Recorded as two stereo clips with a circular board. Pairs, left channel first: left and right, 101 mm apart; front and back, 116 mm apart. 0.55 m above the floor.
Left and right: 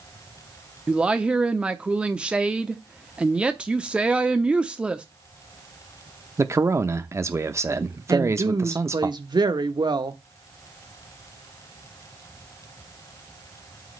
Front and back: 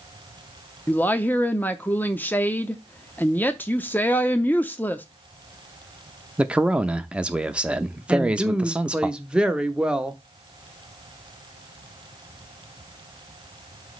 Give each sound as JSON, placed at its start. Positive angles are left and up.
{"t": 0.9, "sound": "a woman speaking", "azimuth_deg": -30, "distance_m": 0.6}
{"t": 6.4, "sound": "a man speaking", "azimuth_deg": -110, "distance_m": 0.7}
{"t": 8.1, "sound": "a woman speaking", "azimuth_deg": -100, "distance_m": 0.9}